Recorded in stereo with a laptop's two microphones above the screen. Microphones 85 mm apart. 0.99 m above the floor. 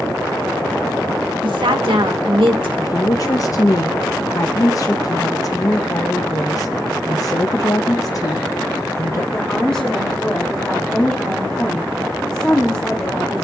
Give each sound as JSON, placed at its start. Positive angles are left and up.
{"t": 1.4, "sound": "a woman speaking", "side_deg": -80, "distance_m": 2.5}
{"t": 2.8, "sound": "a woman speaking", "side_deg": 45, "distance_m": 0.8}
{"t": 9.3, "sound": "a woman speaking", "side_deg": 10, "distance_m": 1.7}